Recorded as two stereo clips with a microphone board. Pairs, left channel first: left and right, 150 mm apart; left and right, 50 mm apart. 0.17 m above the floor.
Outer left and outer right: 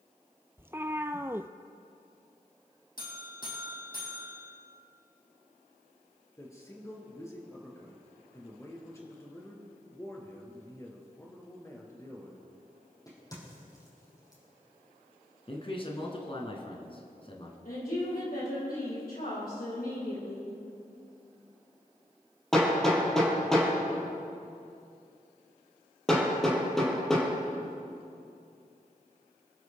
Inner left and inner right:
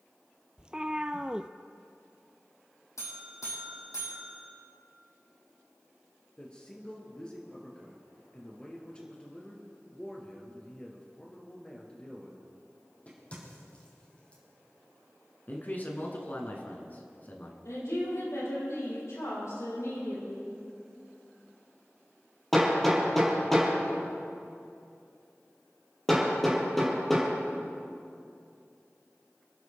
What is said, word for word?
That single whizzing uppercut, and the way in which it was delivered, warned him that he had a formidable man to deal with. Increase and multiply, my friends, said Michael. And you had better leave Charleston immediately.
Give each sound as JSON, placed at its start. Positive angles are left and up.
{"t": 0.6, "sound": "a cat meowing", "side_deg": -15, "distance_m": 0.5}
{"t": 3.0, "sound": "a buzzer", "side_deg": 80, "distance_m": 4.5}
{"t": 6.4, "sound": "a man speaking", "side_deg": 20, "distance_m": 3.0}
{"t": 13.1, "sound": "a crack", "side_deg": 25, "distance_m": 5.5}
{"t": 15.5, "sound": "a man speaking", "side_deg": 35, "distance_m": 2.5}
{"t": 17.6, "sound": "a woman speaking", "side_deg": 75, "distance_m": 6.5}
{"t": 22.5, "sound": "hammering", "side_deg": 0, "distance_m": 4.5}